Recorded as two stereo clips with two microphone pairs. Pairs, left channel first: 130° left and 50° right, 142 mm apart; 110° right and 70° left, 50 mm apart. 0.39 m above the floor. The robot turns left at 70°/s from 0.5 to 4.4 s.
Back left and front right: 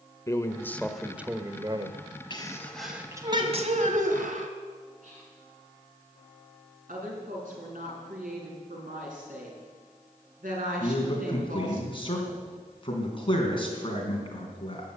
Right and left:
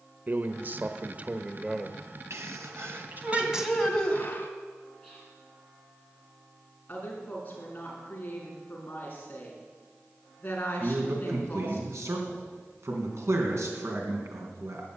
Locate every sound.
0.3 s a man speaking: 75° left, 1.1 m; by 2.0 s 30° right, 1.1 m
2.3 s a sneeze: 80° left, 2.5 m; by 4.5 s 70° right, 2.5 m
5.0 s whispering: 35° right, 7.5 m
6.9 s a woman speaking: 55° right, 5 m
10.8 s a man speaking: 80° left, 3.5 m